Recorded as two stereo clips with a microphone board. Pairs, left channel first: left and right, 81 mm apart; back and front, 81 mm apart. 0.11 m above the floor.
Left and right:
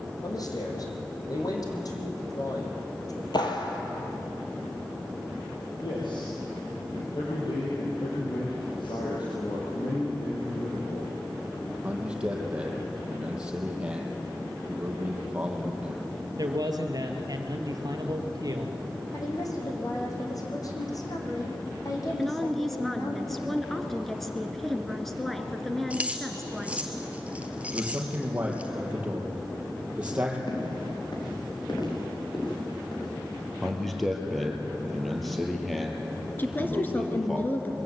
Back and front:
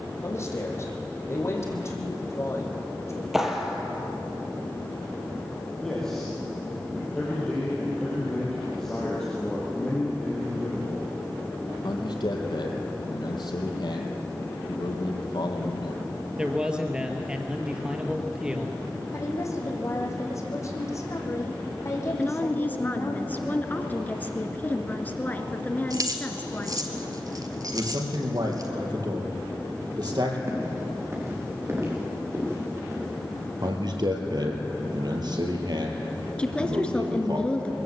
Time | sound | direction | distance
0.2 | a man speaking | 125° left | 4 m
3.3 | a clap | 85° left | 2 m
5.8 | a man speaking | 100° left | 4 m
11.8 | a man speaking | 165° right | 3.5 m
16.4 | a man speaking | 75° right | 2 m
19.1 | a woman speaking | 130° left | 4 m
22.2 | a woman speaking | 170° left | 1.4 m
25.9 | keys jangling | 20° right | 1.6 m
27.7 | a man speaking | 20° right | 3.5 m
30.5 | footsteps | 60° left | 4.5 m
33.6 | a man speaking | straight ahead | 3 m
36.4 | a woman speaking | 120° left | 1.8 m